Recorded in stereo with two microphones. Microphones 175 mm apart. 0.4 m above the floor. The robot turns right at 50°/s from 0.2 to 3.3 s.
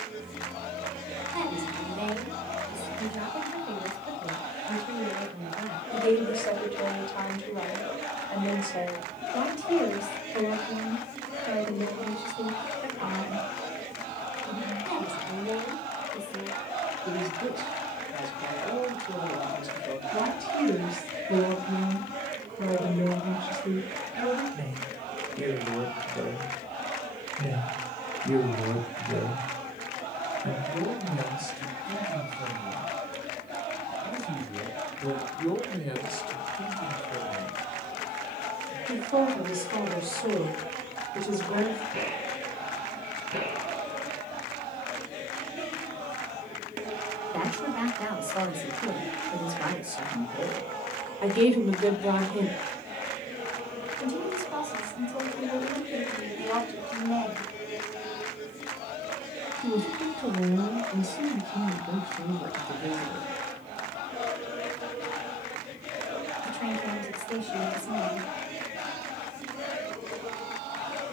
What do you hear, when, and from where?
1.3 s a woman speaking: 155° right, 3 m; by 2.9 s 80° right, 3 m
3.0 s a woman speaking: 50° right (ahead or behind), 1.8 m; by 5.8 s 55° right (ahead or behind), 1.8 m
5.9 s a woman speaking: 30° left (ahead or behind), 1.2 m
9.3 s a woman speaking: 40° right (ahead or behind), 1.8 m
13.0 s a woman speaking: 30° right (ahead or behind), 1.6 m
14.8 s a woman speaking: 45° right (ahead or behind), 2.5 m
17.1 s a man speaking: 20° right (ahead or behind), 1.7 m
20.1 s a woman speaking: 55° right (ahead or behind), 3 m
24.5 s a man speaking: 10° right (ahead or behind), 0.8 m
27.4 s a man speaking: 55° right (ahead or behind), 3 m
30.6 s a woman speaking: 55° right (ahead or behind), 1.6 m
34.0 s a man speaking: 35° left (ahead or behind), 1.2 m
35.4 s a woman speaking: 30° left (ahead or behind), 0.9 m
38.9 s a woman speaking: 55° right (ahead or behind), 3 m
41.9 s a gunshot: 65° right (ahead or behind), 2.5 m
47.3 s a woman speaking: 10° right (ahead or behind), 1.1 m
51.2 s a woman speaking: 35° right (ahead or behind), 0.9 m
54.0 s a woman speaking: 15° right (ahead or behind), 1.1 m
59.6 s a woman speaking: 15° right (ahead or behind), 1.0 m
66.4 s a woman speaking: 40° right (ahead or behind), 1.6 m